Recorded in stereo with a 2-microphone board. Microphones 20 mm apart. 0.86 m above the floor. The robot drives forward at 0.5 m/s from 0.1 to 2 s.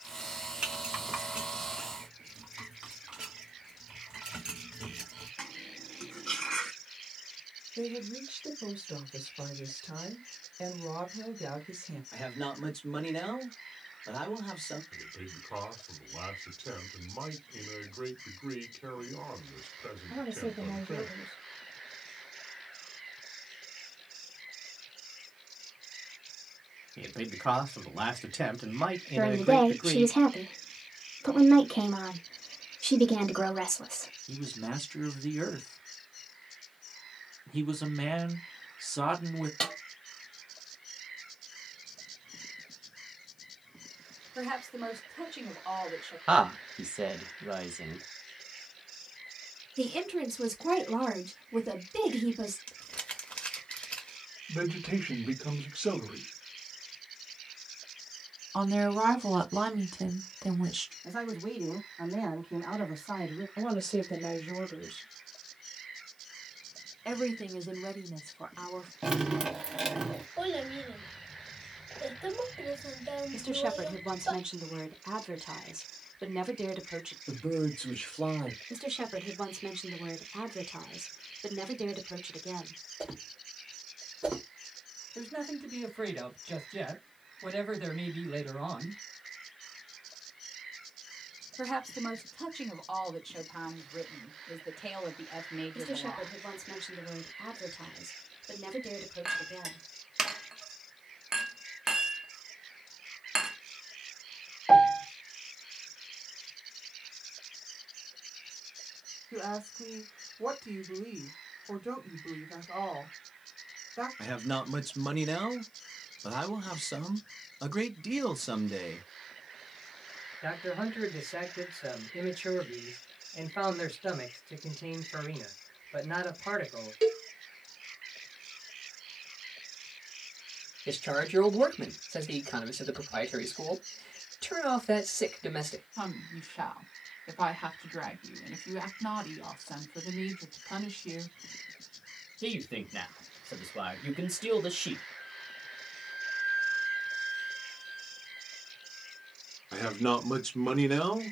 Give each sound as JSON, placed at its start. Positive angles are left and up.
{"t": 0.6, "sound": "a rattle", "side_deg": -55, "distance_m": 0.9}
{"t": 5.4, "sound": "cutlery clinking", "side_deg": 30, "distance_m": 0.7}
{"t": 7.8, "sound": "a woman speaking", "side_deg": -65, "distance_m": 1.1}
{"t": 12.1, "sound": "a man speaking", "side_deg": 40, "distance_m": 1.2}
{"t": 14.9, "sound": "a man speaking", "side_deg": -5, "distance_m": 1.4}
{"t": 20.1, "sound": "a woman speaking", "side_deg": -30, "distance_m": 1.1}
{"t": 27.0, "sound": "a man speaking", "side_deg": 5, "distance_m": 0.7}
{"t": 29.2, "sound": "a woman speaking", "side_deg": 30, "distance_m": 0.9}
{"t": 34.3, "sound": "a man speaking", "side_deg": 15, "distance_m": 0.7}
{"t": 39.6, "sound": "a snare drum", "side_deg": 35, "distance_m": 0.7}
{"t": 44.4, "sound": "a woman speaking", "side_deg": -15, "distance_m": 1.5}
{"t": 46.3, "sound": "a woman speaking", "side_deg": -45, "distance_m": 0.6}
{"t": 49.8, "sound": "a woman speaking", "side_deg": -10, "distance_m": 1.0}
{"t": 52.7, "sound": "crumpling", "side_deg": 80, "distance_m": 0.6}
{"t": 54.5, "sound": "a man speaking", "side_deg": -45, "distance_m": 1.4}
{"t": 58.5, "sound": "a woman speaking", "side_deg": -10, "distance_m": 0.7}
{"t": 61.0, "sound": "a man speaking", "side_deg": -10, "distance_m": 1.8}
{"t": 63.6, "sound": "a woman speaking", "side_deg": 30, "distance_m": 1.0}
{"t": 67.0, "sound": "a woman speaking", "side_deg": 30, "distance_m": 0.6}
{"t": 69.0, "sound": "dripping", "side_deg": -25, "distance_m": 1.4}
{"t": 70.4, "sound": "a child speaking", "side_deg": -5, "distance_m": 1.6}
{"t": 73.3, "sound": "a woman speaking", "side_deg": -35, "distance_m": 1.0}
{"t": 77.3, "sound": "a man speaking", "side_deg": 50, "distance_m": 1.1}
{"t": 78.7, "sound": "a woman speaking", "side_deg": -30, "distance_m": 0.7}
{"t": 83.0, "sound": "a whoosh", "side_deg": -45, "distance_m": 0.9}
{"t": 85.2, "sound": "a man speaking", "side_deg": -5, "distance_m": 1.6}
{"t": 91.6, "sound": "a woman speaking", "side_deg": 15, "distance_m": 0.9}
{"t": 95.8, "sound": "a woman speaking", "side_deg": 5, "distance_m": 1.5}
{"t": 99.2, "sound": "a clink", "side_deg": -15, "distance_m": 0.7}
{"t": 104.7, "sound": "a piano", "side_deg": 45, "distance_m": 0.6}
{"t": 109.3, "sound": "a woman speaking", "side_deg": -25, "distance_m": 1.4}
{"t": 114.2, "sound": "a man speaking", "side_deg": 5, "distance_m": 0.5}
{"t": 120.4, "sound": "a man speaking", "side_deg": -35, "distance_m": 1.3}
{"t": 127.0, "sound": "a cowbell", "side_deg": -20, "distance_m": 0.7}
{"t": 130.9, "sound": "a man speaking", "side_deg": 20, "distance_m": 1.0}
{"t": 136.0, "sound": "a woman speaking", "side_deg": 20, "distance_m": 1.2}
{"t": 142.4, "sound": "a man speaking", "side_deg": -15, "distance_m": 0.7}
{"t": 145.2, "sound": "a flute", "side_deg": 50, "distance_m": 0.8}
{"t": 149.7, "sound": "a man speaking", "side_deg": 30, "distance_m": 0.6}